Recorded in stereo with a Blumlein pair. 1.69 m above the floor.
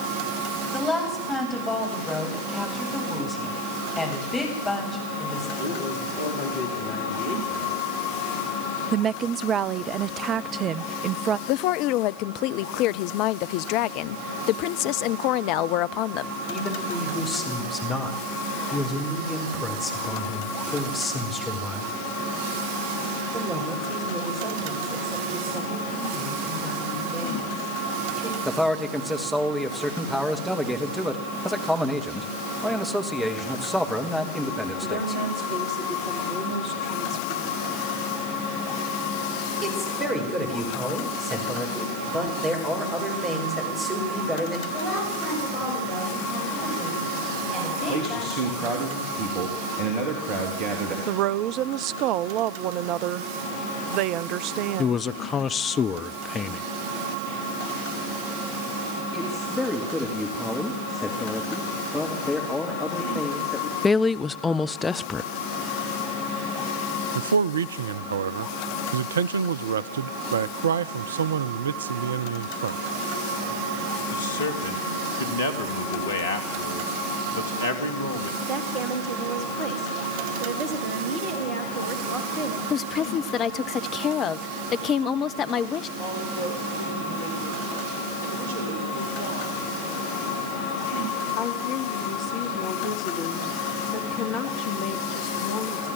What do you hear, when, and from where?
0.7 s a woman speaking: 10° left, 8.5 m
5.6 s a man speaking: 55° left, 4.5 m
8.9 s a woman speaking: 25° right, 0.6 m
11.5 s a woman speaking: 40° left, 0.5 m
16.5 s a man speaking: 15° left, 5 m
23.3 s a woman speaking: 25° right, 6.5 m
28.4 s a man speaking: straight ahead, 2.5 m
34.8 s a woman speaking: 35° right, 4.5 m
39.6 s a man speaking: 15° right, 7 m
44.7 s a woman speaking: 30° left, 7.5 m
47.9 s a man speaking: 35° right, 3.5 m
51.1 s a woman speaking: 40° right, 0.6 m
54.8 s a man speaking: 25° left, 0.9 m
59.1 s a man speaking: 10° left, 3.5 m
63.8 s a woman speaking: 10° left, 0.6 m
67.2 s a man speaking: 65° right, 0.5 m
74.1 s a man speaking: 65° left, 3.5 m
78.4 s a woman speaking: 40° right, 4 m
82.7 s a woman speaking: 30° left, 1.2 m
86.0 s a woman speaking: 60° right, 7.5 m
91.4 s a woman speaking: 40° left, 3 m